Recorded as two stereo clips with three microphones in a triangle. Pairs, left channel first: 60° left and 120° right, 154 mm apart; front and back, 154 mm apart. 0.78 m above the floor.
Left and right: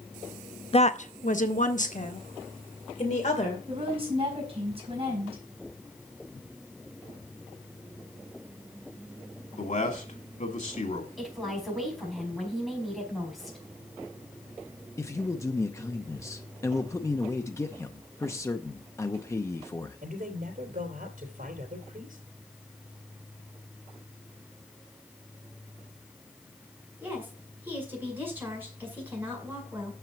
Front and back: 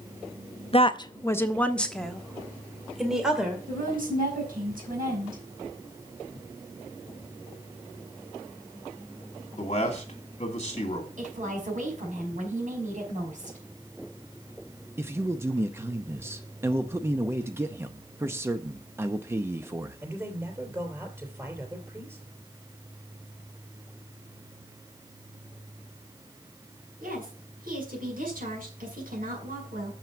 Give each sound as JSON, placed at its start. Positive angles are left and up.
{"t": 0.7, "sound": "a woman speaking", "azimuth_deg": 30, "distance_m": 0.5}
{"t": 3.7, "sound": "a woman speaking", "azimuth_deg": -170, "distance_m": 4.5}
{"t": 9.6, "sound": "a man speaking", "azimuth_deg": 35, "distance_m": 2.5}
{"t": 11.2, "sound": "a woman speaking", "azimuth_deg": 150, "distance_m": 5.0}
{"t": 15.0, "sound": "a man speaking", "azimuth_deg": 115, "distance_m": 0.7}
{"t": 20.0, "sound": "a man speaking", "azimuth_deg": -105, "distance_m": 3.0}
{"t": 27.0, "sound": "a woman speaking", "azimuth_deg": 165, "distance_m": 6.0}